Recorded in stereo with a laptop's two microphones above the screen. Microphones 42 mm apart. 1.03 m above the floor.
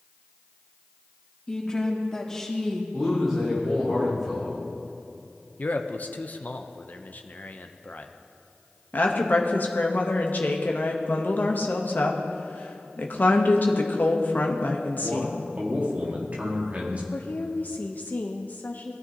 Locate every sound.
1.5 s a woman speaking: 20° left (ahead or behind), 2.5 m; by 2.8 s centre (ahead or behind), 1.5 m
2.9 s a man speaking: 5° right (ahead or behind), 4 m
5.6 s a man speaking: 45° left (ahead or behind), 0.6 m
8.9 s a woman speaking: 50° left (ahead or behind), 0.9 m
15.0 s a man speaking: 35° right (ahead or behind), 1.6 m
17.1 s a woman speaking: 45° left (ahead or behind), 0.6 m